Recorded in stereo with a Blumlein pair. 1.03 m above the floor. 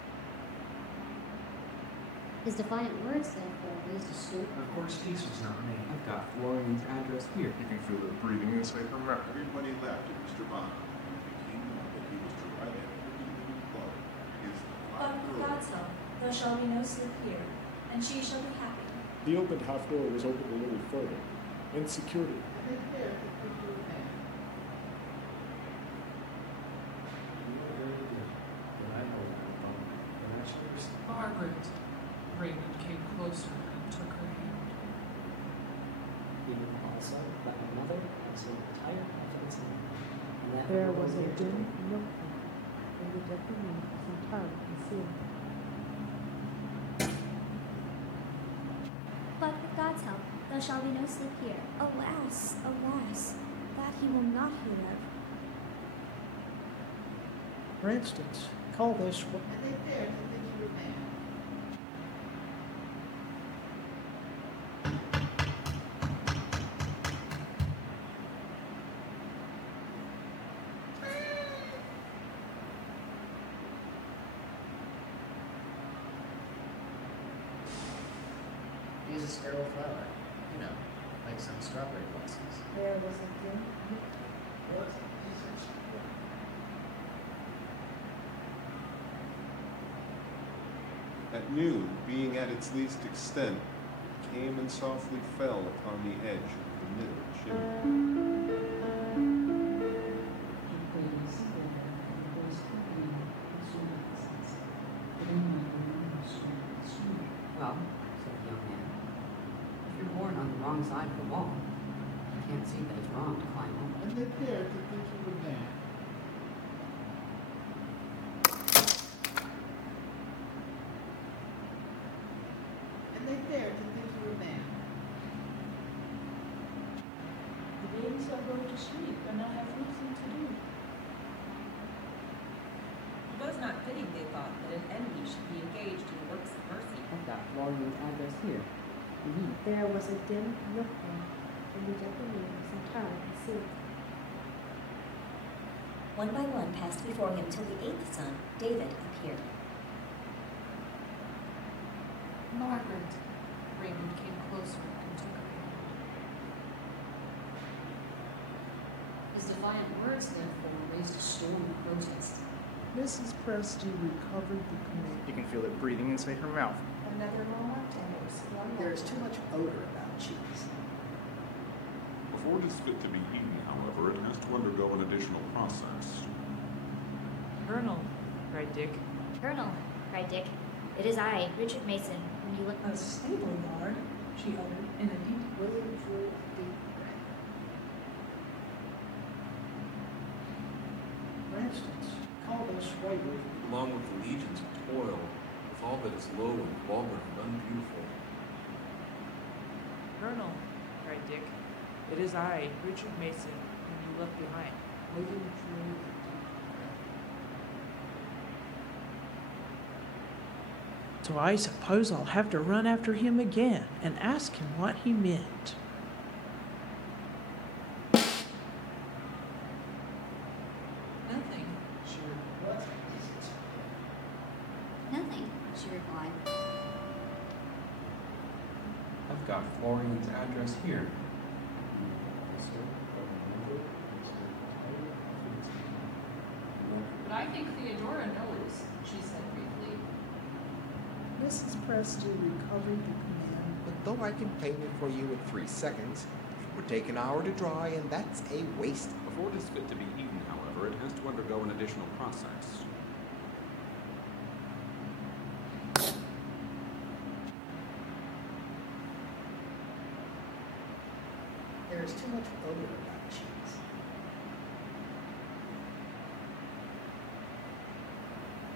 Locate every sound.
2.5 s a woman speaking: 20° left, 0.6 m; by 4.5 s 10° left, 3.5 m
4.5 s a man speaking: 35° right, 5.5 m
5.9 s a man speaking: 25° left, 1.8 m
7.6 s a man speaking: 40° left, 1.2 m
9.3 s a man speaking: 25° right, 7.5 m
15.0 s a woman speaking: 55° right, 3 m
19.2 s a man speaking: 5° left, 1.1 m
22.5 s a man speaking: 55° right, 7 m
27.4 s a man speaking: 60° right, 1.7 m
31.0 s a woman speaking: 15° right, 6 m
36.5 s a man speaking: 60° right, 1.6 m
40.7 s a woman speaking: 30° right, 0.6 m
47.0 s a thud: straight ahead, 6 m
49.4 s a woman speaking: 25° left, 0.9 m
51.8 s a woman speaking: 60° right, 0.7 m
57.8 s a man speaking: 25° left, 0.8 m
59.5 s a man speaking: 65° right, 8 m
64.8 s hammering: 10° right, 5.5 m
71.0 s a cat meowing: 35° right, 7.5 m
77.7 s an explosion: 50° right, 6 m
79.0 s a man speaking: 5° right, 5 m
82.7 s a woman speaking: 45° right, 5.5 m
84.6 s a man speaking: 70° right, 4.5 m
91.3 s a man speaking: 5° right, 1.5 m
97.5 s a piano: 25° right, 1.8 m
100.7 s a woman speaking: 60° right, 1.4 m
107.5 s a man speaking: 15° right, 4 m
114.0 s a man speaking: straight ahead, 6.5 m
118.4 s a crack: 45° left, 0.5 m
123.1 s a man speaking: 35° right, 1.7 m
127.8 s a woman speaking: 20° right, 5.5 m
133.3 s a woman speaking: 5° right, 5 m
137.1 s a man speaking: 25° left, 0.9 m
139.7 s a woman speaking: 35° left, 0.9 m
146.2 s a woman speaking: 15° left, 2.5 m
152.5 s a woman speaking: 25° left, 1.8 m
159.3 s a woman speaking: 65° right, 1.6 m
162.9 s a woman speaking: 5° left, 1.0 m
165.3 s a man speaking: 20° left, 0.7 m
167.0 s a woman speaking: 50° right, 4 m
168.8 s a man speaking: 10° right, 2 m
172.3 s a man speaking: 65° left, 0.7 m
177.7 s a woman speaking: 5° right, 1.1 m
179.4 s a woman speaking: 30° left, 1.1 m
182.8 s a woman speaking: 20° right, 5.5 m
185.6 s a woman speaking: 50° right, 3 m
191.5 s a man speaking: 30° right, 6.5 m
193.5 s a man speaking: 25° right, 2 m
200.2 s a woman speaking: 40° left, 0.8 m
205.1 s a woman speaking: 5° left, 3.5 m
211.2 s a woman speaking: 10° right, 0.6 m
218.1 s a snare drum: 15° left, 0.8 m
221.2 s a woman speaking: 35° right, 2.0 m
222.5 s a man speaking: 70° right, 7.5 m
225.1 s a woman speaking: 5° right, 2.0 m
226.5 s a guitar: straight ahead, 1.5 m
229.3 s a man speaking: 35° right, 2.5 m
231.9 s a man speaking: 70° left, 1.0 m
237.2 s a woman speaking: 25° right, 4 m
241.4 s a woman speaking: 60° left, 0.7 m
243.9 s a man speaking: 10° right, 0.9 m
249.3 s a man speaking: 40° left, 0.9 m
255.9 s writing: 20° right, 0.7 m
261.9 s a man speaking: 15° right, 3.5 m